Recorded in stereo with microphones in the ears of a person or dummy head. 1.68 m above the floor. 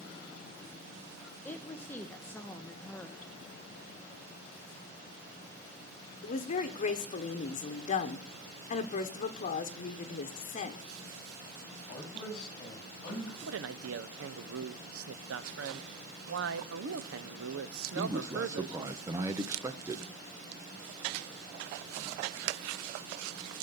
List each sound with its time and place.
1.4 s a woman speaking: 10° left (ahead or behind), 1.1 m
6.2 s a woman speaking: 45° left (ahead or behind), 0.9 m
11.9 s a man speaking: 25° left (ahead or behind), 7.5 m
13.5 s a man speaking: 85° right, 0.8 m
17.9 s a man speaking: 25° right (ahead or behind), 1.0 m